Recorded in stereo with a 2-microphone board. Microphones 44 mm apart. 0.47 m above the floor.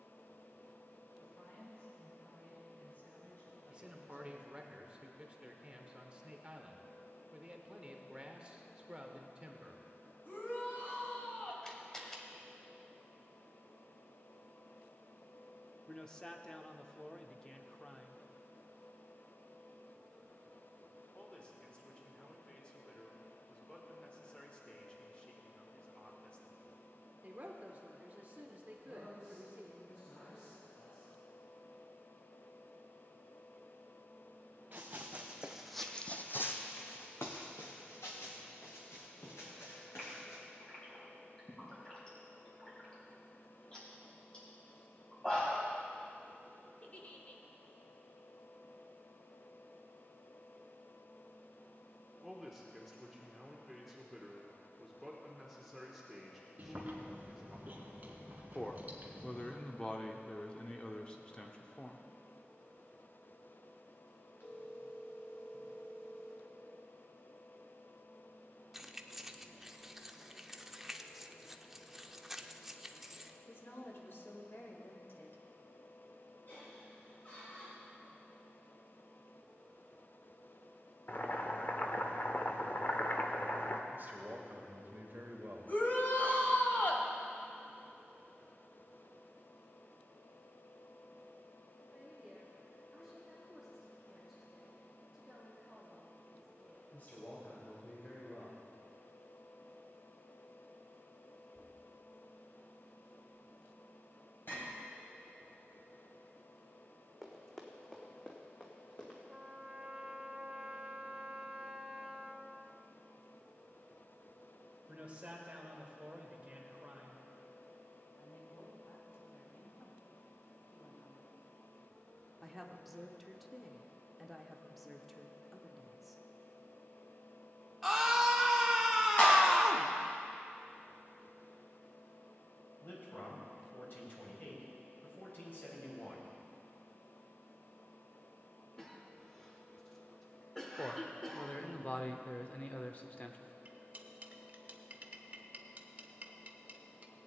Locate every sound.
1.2 s a woman speaking: 40° left (ahead or behind), 5 m; by 4.7 s 65° left (ahead or behind), 3 m
3.7 s a man speaking: 25° right (ahead or behind), 1.3 m
10.2 s a shout: 50° left (ahead or behind), 3 m
11.6 s a camera shutter: 15° left (ahead or behind), 1.5 m
15.9 s a man speaking: 15° left (ahead or behind), 0.7 m
21.1 s a man speaking: 25° left (ahead or behind), 1.7 m
27.2 s a woman speaking: 35° right (ahead or behind), 1.0 m
28.9 s a man speaking: 60° left (ahead or behind), 4.5 m
34.7 s running footsteps: 35° right (ahead or behind), 2 m; by 40.4 s 70° left (ahead or behind), 6.5 m
40.0 s a gasp: 30° left (ahead or behind), 3.5 m
46.8 s a giggle: 35° left (ahead or behind), 1.0 m
52.2 s a man speaking: centre (ahead or behind), 1.2 m
56.6 s chewing: 35° right (ahead or behind), 1.6 m
58.5 s a man speaking: 20° left (ahead or behind), 0.9 m
64.4 s a phone ringing: 60° left (ahead or behind), 4 m
68.7 s keys jangling: 10° right (ahead or behind), 0.5 m
73.5 s a woman speaking: 60° left (ahead or behind), 1.6 m
76.5 s laughter: 45° left (ahead or behind), 5 m
81.1 s boiling: 45° left (ahead or behind), 0.9 m
83.9 s a man speaking: 50° right (ahead or behind), 1.8 m
85.7 s a shout: 45° left (ahead or behind), 2 m
91.9 s a woman speaking: 5° left (ahead or behind), 2.5 m
96.9 s a man speaking: 45° left (ahead or behind), 2 m
101.5 s knocking: 55° left (ahead or behind), 3 m
107.2 s running footsteps: centre (ahead or behind), 2 m; by 109.2 s 35° left (ahead or behind), 3 m
109.3 s a trumpet: 20° right (ahead or behind), 0.5 m
114.9 s a man speaking: 30° right (ahead or behind), 2 m
118.2 s a woman speaking: 65° left (ahead or behind), 2.5 m
122.4 s a woman speaking: 5° right (ahead or behind), 0.9 m
127.8 s a scream: 5° right (ahead or behind), 0.8 m
129.2 s a clap: 40° left (ahead or behind), 3.5 m
132.8 s a man speaking: 45° left (ahead or behind), 3 m
138.8 s a cough: 10° left (ahead or behind), 1.7 m
140.8 s a man speaking: 35° left (ahead or behind), 0.8 m
143.7 s cutlery clinking: 40° right (ahead or behind), 0.8 m